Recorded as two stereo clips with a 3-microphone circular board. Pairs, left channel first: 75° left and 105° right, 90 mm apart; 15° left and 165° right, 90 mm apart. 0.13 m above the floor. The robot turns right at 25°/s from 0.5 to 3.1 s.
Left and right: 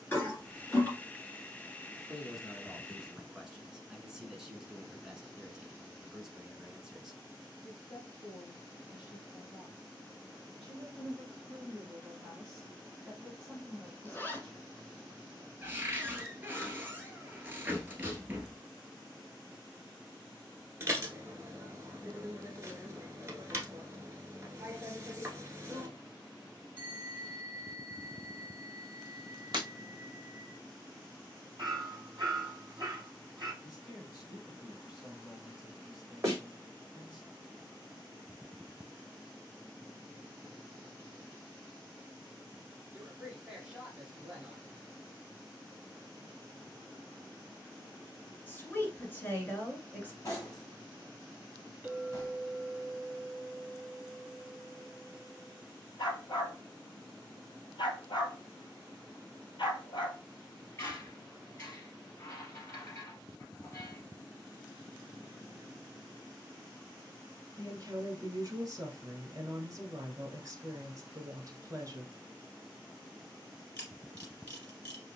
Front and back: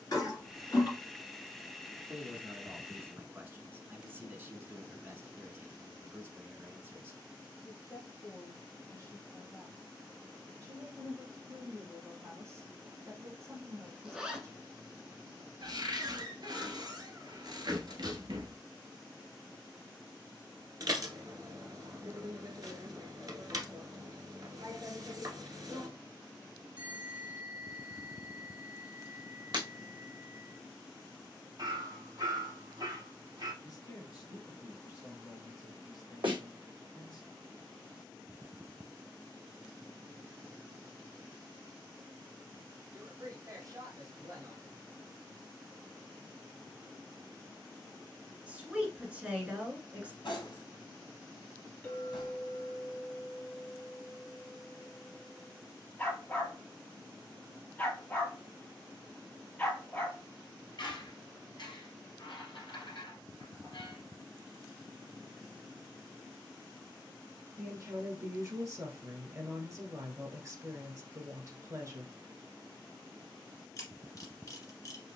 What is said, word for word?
Clearly was not at all pleased with the questions. I could see that she was doing her best to irritate me. Bruce gave her answers. You stepped forward as she spoke up. She lived in a victorian little house that looked something like this. Sweet potato. Ex- He encountered the usual suffering and on his arrival experienced the want of pleasure.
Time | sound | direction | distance
0.1 | a toilet flushing | 15° left | 2.5 m
2.1 | a man speaking | 160° left | 1.1 m
7.6 | a woman speaking | 65° left | 2 m
10.6 | a woman speaking | 175° left | 1.9 m
14.1 | a zipper | 120° left | 0.9 m
15.6 | a cupboard door | 165° right | 1.0 m
20.8 | dishes clattering | 150° right | 1.2 m
26.8 | a bell | 165° right | 3 m
29.5 | breaking glass | 135° right | 1.6 m
31.6 | hammering | 135° right | 2.5 m
33.6 | a man speaking | 45° left | 2.5 m
36.2 | a snare drum | 160° right | 2 m
42.9 | a man speaking | 175° right | 1.9 m
48.5 | a woman speaking | 125° left | 1.5 m
50.2 | cutlery clinking | 30° left | 1.8 m
51.8 | a clink | 75° left | 1.5 m
56.0 | a dog barking | 85° left | 1.1 m
60.8 | a squeak | 30° left | 2.5 m
67.6 | a woman speaking | 130° right | 1.5 m
73.8 | a camera shutter | 30° left | 1.9 m